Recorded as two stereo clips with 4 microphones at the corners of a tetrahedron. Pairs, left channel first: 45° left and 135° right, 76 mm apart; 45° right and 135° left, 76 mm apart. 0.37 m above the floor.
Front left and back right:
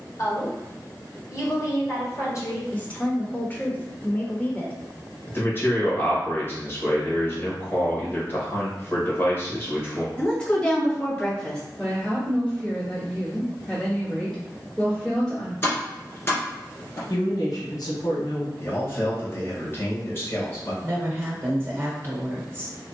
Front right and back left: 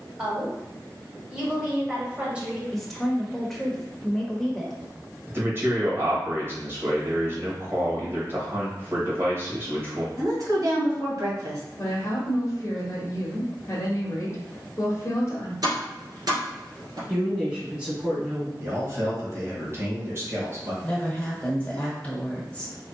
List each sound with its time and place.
0.2 s a woman speaking: 65° left, 1.8 m
2.7 s a woman speaking: 35° left, 0.9 m
5.3 s a man speaking: 90° left, 1.6 m
10.2 s a woman speaking: 120° left, 1.8 m
11.8 s a woman speaking: 30° right, 1.3 m
15.6 s tapping: 105° left, 2.0 m
17.1 s a woman speaking: 60° left, 2 m
18.6 s a man speaking: 95° left, 1.7 m
20.8 s a woman speaking: 105° right, 1.0 m